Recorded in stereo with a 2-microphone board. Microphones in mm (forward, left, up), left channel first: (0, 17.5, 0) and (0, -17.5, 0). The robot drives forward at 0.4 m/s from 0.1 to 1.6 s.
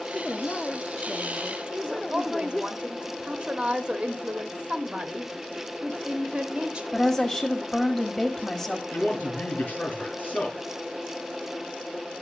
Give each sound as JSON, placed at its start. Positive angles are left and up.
{"t": 0.1, "sound": "a woman speaking", "side_deg": 25, "distance_m": 0.6}
{"t": 1.7, "sound": "a woman speaking", "side_deg": -25, "distance_m": 0.8}
{"t": 6.9, "sound": "a woman speaking", "side_deg": 15, "distance_m": 1.2}
{"t": 8.9, "sound": "a man speaking", "side_deg": 55, "distance_m": 3.5}